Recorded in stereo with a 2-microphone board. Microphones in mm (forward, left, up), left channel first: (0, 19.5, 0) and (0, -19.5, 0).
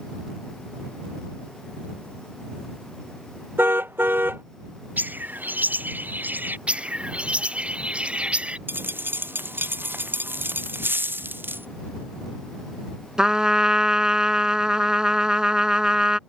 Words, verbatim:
Ah.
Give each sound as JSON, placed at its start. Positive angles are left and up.
{"t": 3.6, "sound": "a car horn", "side_deg": -65}
{"t": 5.0, "sound": "a bird", "side_deg": -50}
{"t": 6.7, "sound": "a bird", "side_deg": -30}
{"t": 8.7, "sound": "a dropped coin", "side_deg": -60}
{"t": 13.2, "sound": "a trumpet", "side_deg": -20}